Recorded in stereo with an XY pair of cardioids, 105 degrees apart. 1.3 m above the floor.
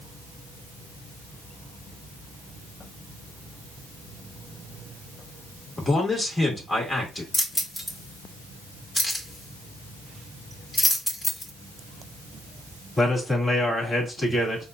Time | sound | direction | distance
5.8 | a man speaking | 20° left | 2.0 m
7.3 | keys jangling | 20° left | 2 m
13.0 | a man speaking | 25° left | 2.5 m